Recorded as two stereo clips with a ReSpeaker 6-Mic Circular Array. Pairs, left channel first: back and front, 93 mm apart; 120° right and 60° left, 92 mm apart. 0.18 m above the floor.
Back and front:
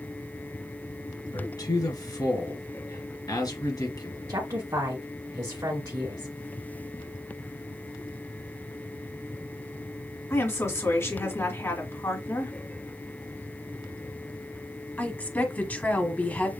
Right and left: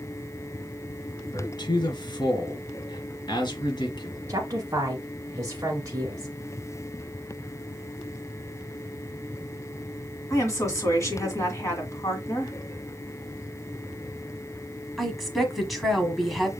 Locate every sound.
1.3 s a man speaking: 145° right, 2 m
4.3 s a woman speaking: 25° left, 1.3 m
10.3 s a woman speaking: 140° right, 1.9 m
15.0 s a woman speaking: 155° left, 1.2 m